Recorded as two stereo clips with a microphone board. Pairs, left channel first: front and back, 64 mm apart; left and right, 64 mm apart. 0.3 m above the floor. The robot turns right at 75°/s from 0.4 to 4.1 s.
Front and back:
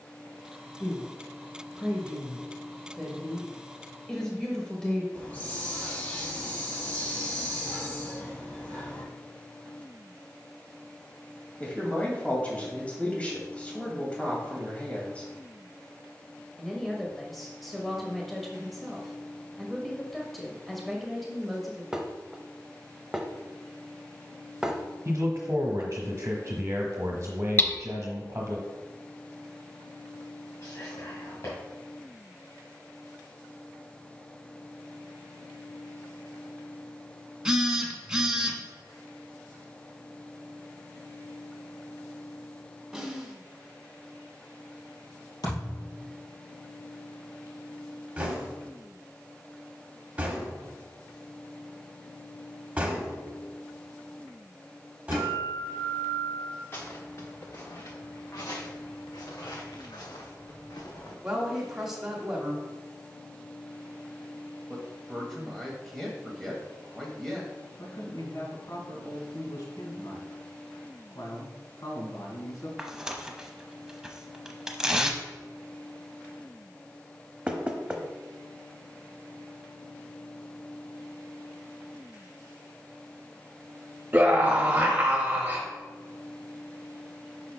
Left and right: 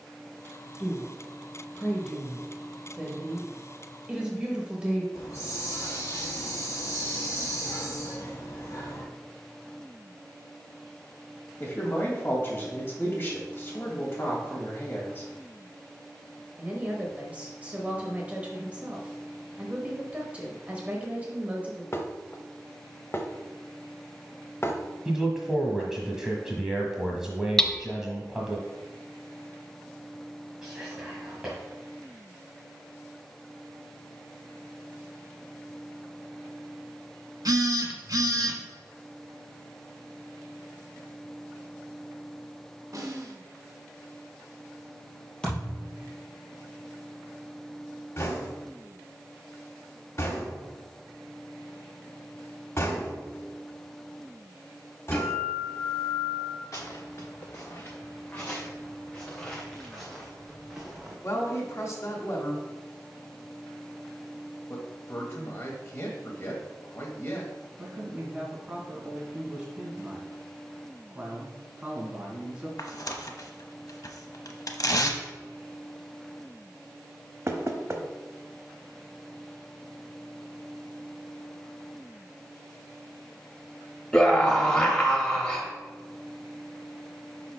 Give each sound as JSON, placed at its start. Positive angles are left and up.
{"t": 0.8, "sound": "a woman speaking", "azimuth_deg": 50, "distance_m": 1.0}
{"t": 5.1, "sound": "a hiss", "azimuth_deg": 65, "distance_m": 2.5}
{"t": 11.6, "sound": "a man speaking", "azimuth_deg": 60, "distance_m": 1.9}
{"t": 16.6, "sound": "a woman speaking", "azimuth_deg": -85, "distance_m": 0.9}
{"t": 21.9, "sound": "dishes clattering", "azimuth_deg": 105, "distance_m": 0.7}
{"t": 25.1, "sound": "a man speaking", "azimuth_deg": -170, "distance_m": 1.2}
{"t": 27.6, "sound": "hammering", "azimuth_deg": 20, "distance_m": 0.6}
{"t": 30.6, "sound": "whispering", "azimuth_deg": -10, "distance_m": 2.0}
{"t": 37.5, "sound": "a phone buzzing", "azimuth_deg": -100, "distance_m": 1.0}
{"t": 42.9, "sound": "a snare drum", "azimuth_deg": -100, "distance_m": 1.8}
{"t": 45.4, "sound": "a thud", "azimuth_deg": 15, "distance_m": 2.5}
{"t": 48.2, "sound": "knocking", "azimuth_deg": 115, "distance_m": 1.3}
{"t": 55.1, "sound": "a guitar", "azimuth_deg": 20, "distance_m": 1.9}
{"t": 56.7, "sound": "footsteps", "azimuth_deg": 50, "distance_m": 2.0}
{"t": 61.2, "sound": "a woman speaking", "azimuth_deg": 100, "distance_m": 1.8}
{"t": 64.7, "sound": "a man speaking", "azimuth_deg": 80, "distance_m": 1.2}
{"t": 67.8, "sound": "a man speaking", "azimuth_deg": -20, "distance_m": 2.0}
{"t": 72.8, "sound": "tearing paper", "azimuth_deg": 100, "distance_m": 0.7}
{"t": 77.5, "sound": "knocking", "azimuth_deg": -110, "distance_m": 0.8}
{"t": 84.1, "sound": "a scream", "azimuth_deg": 150, "distance_m": 1.0}